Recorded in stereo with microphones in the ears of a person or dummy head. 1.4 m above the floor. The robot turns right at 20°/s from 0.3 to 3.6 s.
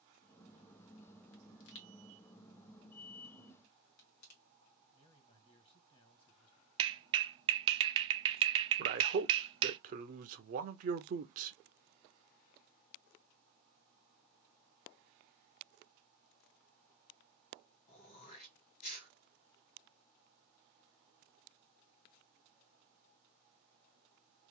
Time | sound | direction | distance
1.3 | a pop | 65° left (ahead or behind) | 1.2 m
4.9 | a man speaking | 35° left (ahead or behind) | 1.6 m
6.8 | a clap | 30° right (ahead or behind) | 0.5 m
8.8 | a man speaking | 45° right (ahead or behind) | 0.7 m
17.9 | throat clearing | 40° left (ahead or behind) | 1.3 m